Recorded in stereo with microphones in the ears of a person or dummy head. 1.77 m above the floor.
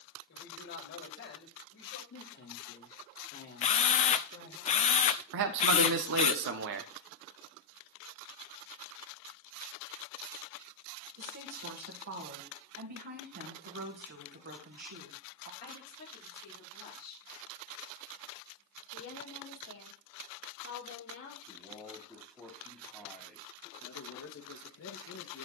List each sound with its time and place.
0.3 s a man speaking: 60° left (ahead or behind), 6.5 m
2.1 s a woman speaking: 60° left (ahead or behind), 4 m
3.6 s a drill: 40° left (ahead or behind), 0.7 m
5.3 s a man speaking: 60° right (ahead or behind), 1.0 m
11.2 s a woman speaking: 50° right (ahead or behind), 2 m
15.6 s a woman speaking: 50° left (ahead or behind), 5.5 m
18.9 s a woman speaking: 60° left (ahead or behind), 4 m
21.5 s a man speaking: 5° left (ahead or behind), 3 m
23.8 s a man speaking: 70° left (ahead or behind), 1.9 m